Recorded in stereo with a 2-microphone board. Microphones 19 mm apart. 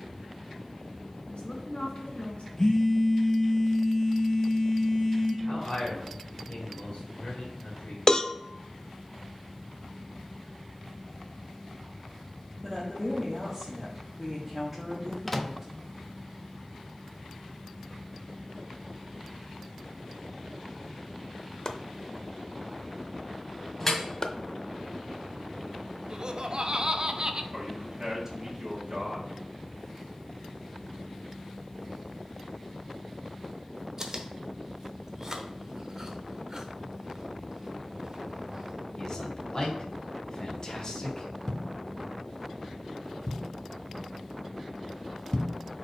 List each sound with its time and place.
1.3 s a woman speaking: 70° left (ahead or behind), 3 m
2.6 s a phone buzzing: 20° left (ahead or behind), 2.5 m
5.5 s a man speaking: 75° left (ahead or behind), 2.5 m
8.1 s a cowbell: 35° left (ahead or behind), 0.5 m
12.6 s a woman speaking: 5° right (ahead or behind), 1.3 m
15.3 s a microwave: 10° left (ahead or behind), 0.7 m
21.6 s chopping: 45° left (ahead or behind), 0.6 m
23.8 s dripping: 20° left (ahead or behind), 1.5 m
26.1 s laughter: 40° right (ahead or behind), 0.6 m
27.5 s a man speaking: 15° right (ahead or behind), 1.5 m
34.0 s chewing: 30° right (ahead or behind), 1.0 m
39.0 s a man speaking: 35° left (ahead or behind), 1.7 m
41.5 s a thud: 25° left (ahead or behind), 1.3 m